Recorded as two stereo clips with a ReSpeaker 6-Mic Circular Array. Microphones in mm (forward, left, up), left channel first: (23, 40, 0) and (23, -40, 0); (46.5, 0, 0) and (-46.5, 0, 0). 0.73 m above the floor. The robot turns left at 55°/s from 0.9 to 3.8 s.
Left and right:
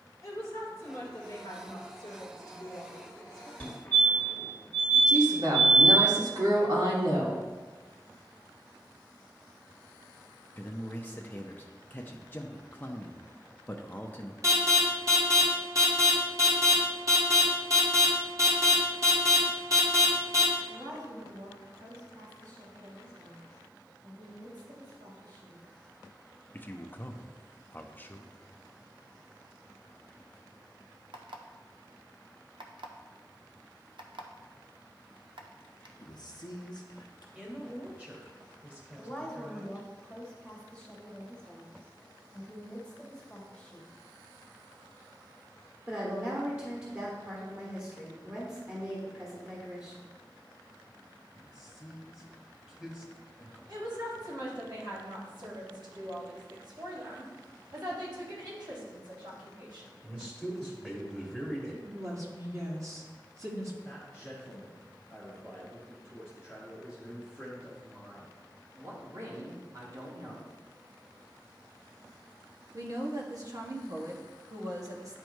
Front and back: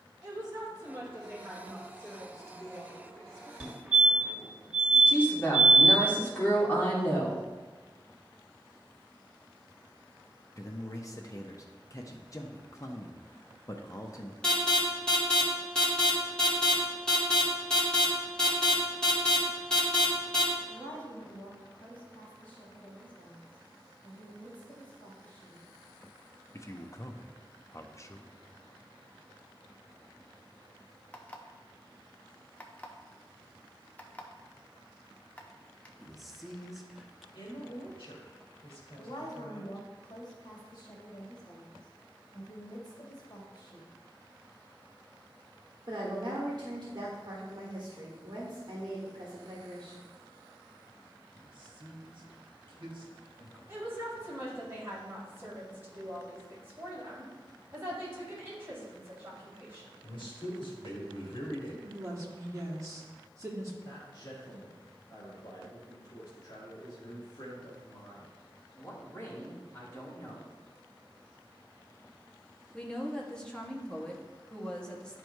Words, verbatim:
It was not so much that they had not servants to do anything. She's about the nicest girl I know. For them to race the tailors, catching, jumping, climbing, but Alton. If you will come, I will show you. The seeds in the orchard. The wise one walked close past the shepherd and his lambs, and in the midst of his flock of sheep. But I will now return to that part of my history whence I made the present digression. It was not so much that they had not servants to do all these things for them, as that they took an interest in such occupation. And participated to the very end. Bless me, yes. Sickness, not gentlemen, I replied, looking towards the traveler as a new friend of mine. What ring, I don't know. We know that this charming poet, who was at the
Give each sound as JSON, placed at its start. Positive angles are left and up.
{"t": 0.2, "sound": "a woman speaking", "azimuth_deg": 135, "distance_m": 2.0}
{"t": 3.6, "sound": "a fire alarm", "azimuth_deg": 135, "distance_m": 1.6}
{"t": 5.1, "sound": "a woman speaking", "azimuth_deg": -65, "distance_m": 1.8}
{"t": 10.6, "sound": "a man speaking", "azimuth_deg": 30, "distance_m": 0.6}
{"t": 14.4, "sound": "an alarm", "azimuth_deg": -75, "distance_m": 2.0}
{"t": 20.7, "sound": "a woman speaking", "azimuth_deg": -70, "distance_m": 3.0}
{"t": 26.5, "sound": "a man speaking", "azimuth_deg": 35, "distance_m": 0.5}
{"t": 31.1, "sound": "an alarm clock", "azimuth_deg": -75, "distance_m": 0.7}
{"t": 36.0, "sound": "a man speaking", "azimuth_deg": 95, "distance_m": 0.9}
{"t": 37.4, "sound": "a woman speaking", "azimuth_deg": -20, "distance_m": 2.5}
{"t": 39.0, "sound": "a woman speaking", "azimuth_deg": 15, "distance_m": 1.5}
{"t": 45.9, "sound": "a woman speaking", "azimuth_deg": -140, "distance_m": 1.6}
{"t": 51.3, "sound": "a man speaking", "azimuth_deg": -165, "distance_m": 1.5}
{"t": 53.7, "sound": "a woman speaking", "azimuth_deg": -115, "distance_m": 3.0}
{"t": 60.0, "sound": "a man speaking", "azimuth_deg": -15, "distance_m": 2.0}
{"t": 61.8, "sound": "a woman speaking", "azimuth_deg": -130, "distance_m": 1.6}
{"t": 63.8, "sound": "a man speaking", "azimuth_deg": -5, "distance_m": 1.4}
{"t": 68.8, "sound": "a man speaking", "azimuth_deg": -55, "distance_m": 2.0}
{"t": 72.7, "sound": "a woman speaking", "azimuth_deg": -75, "distance_m": 1.1}